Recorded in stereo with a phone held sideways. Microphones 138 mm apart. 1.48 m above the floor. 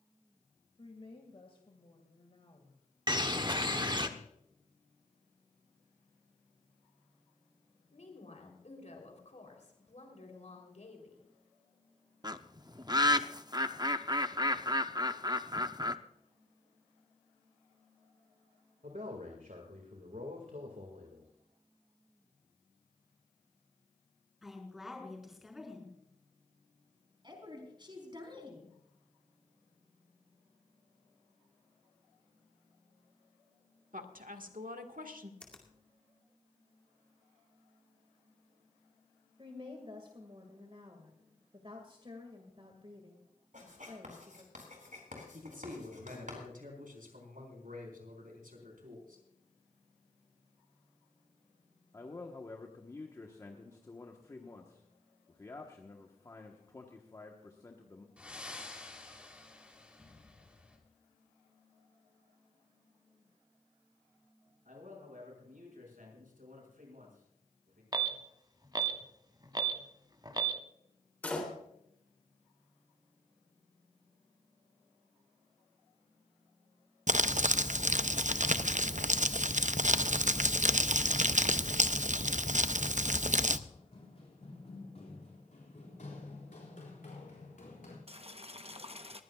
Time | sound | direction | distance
0.8 | a woman speaking | 45° left (ahead or behind) | 2 m
3.1 | a bird | 30° right (ahead or behind) | 1.0 m
7.9 | a woman speaking | 55° left (ahead or behind) | 3.5 m
12.2 | a bird | 30° right (ahead or behind) | 0.6 m
18.8 | a man speaking | 75° right (ahead or behind) | 2.0 m
24.4 | a woman speaking | centre (ahead or behind) | 5 m
27.2 | a woman speaking | 35° right (ahead or behind) | 4 m
33.9 | a woman speaking | 85° right | 1.6 m
35.4 | a finger snap | 10° left (ahead or behind) | 2.5 m
39.4 | a woman speaking | 40° right (ahead or behind) | 2 m
43.5 | writing | 65° right (ahead or behind) | 4 m
45.3 | a man speaking | 85° right | 4.5 m
51.9 | a man speaking | 25° left (ahead or behind) | 1.2 m
58.2 | breathing | 10° right (ahead or behind) | 3 m
64.7 | a man speaking | 75° right (ahead or behind) | 6 m
67.9 | an alarm | 30° right (ahead or behind) | 0.8 m
71.2 | a door slam | 10° left (ahead or behind) | 3 m
77.1 | crumpling | 60° right (ahead or behind) | 0.5 m
83.7 | running footsteps | 45° left (ahead or behind) | 3.5 m
88.1 | boiling | 45° right (ahead or behind) | 0.8 m